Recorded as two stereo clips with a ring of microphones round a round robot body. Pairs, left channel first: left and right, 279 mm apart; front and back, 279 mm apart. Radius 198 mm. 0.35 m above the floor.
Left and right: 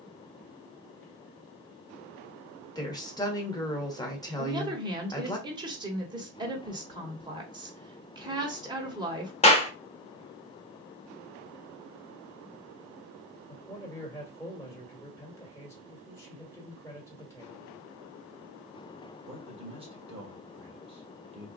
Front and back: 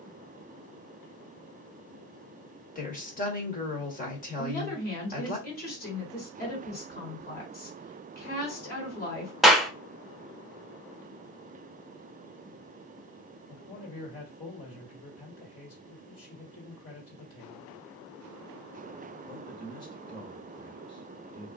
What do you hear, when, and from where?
2.8 s a woman speaking: 25° left, 1.2 m
4.4 s a woman speaking: 25° right, 1.3 m
9.4 s a clap: 90° left, 0.7 m
13.5 s a man speaking: 15° left, 2 m
19.2 s a man speaking: 50° right, 1.6 m